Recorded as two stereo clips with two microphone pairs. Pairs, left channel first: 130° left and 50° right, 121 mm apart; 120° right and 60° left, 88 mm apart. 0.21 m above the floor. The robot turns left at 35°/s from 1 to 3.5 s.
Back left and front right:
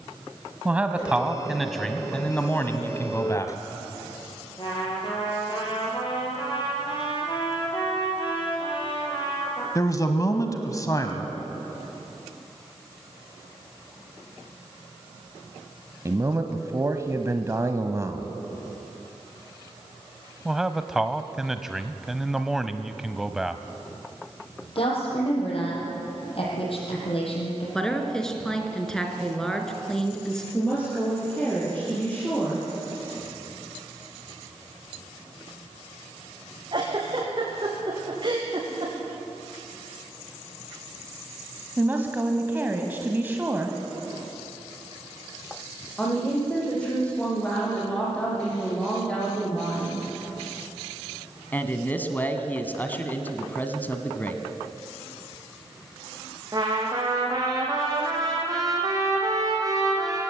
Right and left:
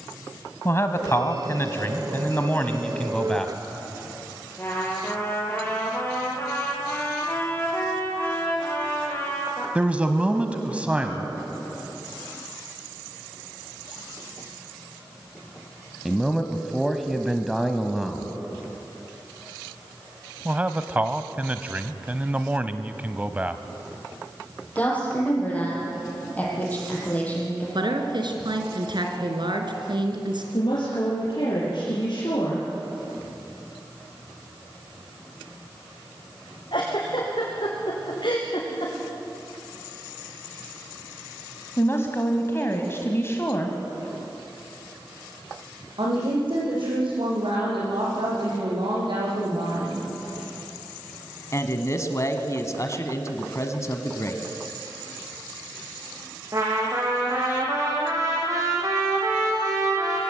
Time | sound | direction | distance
0.7 | a man speaking | 115° right | 1.7 m
4.6 | a trumpet | 175° left | 6 m
9.8 | a man speaking | 120° left | 1.5 m
16.1 | a man speaking | 25° right | 1.1 m
20.4 | a man speaking | 30° left | 1.0 m
24.8 | a woman speaking | 165° left | 7.5 m
27.8 | a woman speaking | 45° left | 3 m
30.5 | a woman speaking | 150° right | 5.5 m
36.7 | a giggle | 95° right | 5.5 m
41.8 | a woman speaking | 105° right | 1.6 m
46.0 | a woman speaking | 50° left | 9 m
51.5 | a man speaking | 160° right | 1.7 m
56.5 | a trumpet | 10° left | 5 m